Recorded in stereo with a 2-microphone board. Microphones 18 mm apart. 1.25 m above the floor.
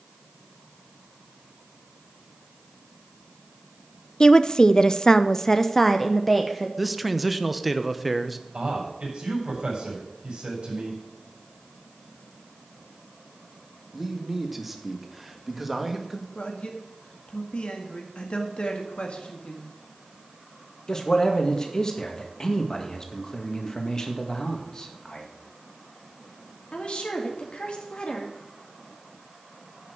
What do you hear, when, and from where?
4.2 s a woman speaking: 35° left (ahead or behind), 0.7 m; by 6.7 s 5° left (ahead or behind), 1.0 m
6.8 s a man speaking: centre (ahead or behind), 0.9 m
8.5 s a man speaking: 75° right (ahead or behind), 5.5 m
13.9 s a man speaking: 10° right (ahead or behind), 1.7 m
16.4 s a man speaking: 90° left, 1.9 m
20.9 s a man speaking: 30° left (ahead or behind), 1.9 m
26.7 s a woman speaking: 65° left (ahead or behind), 2 m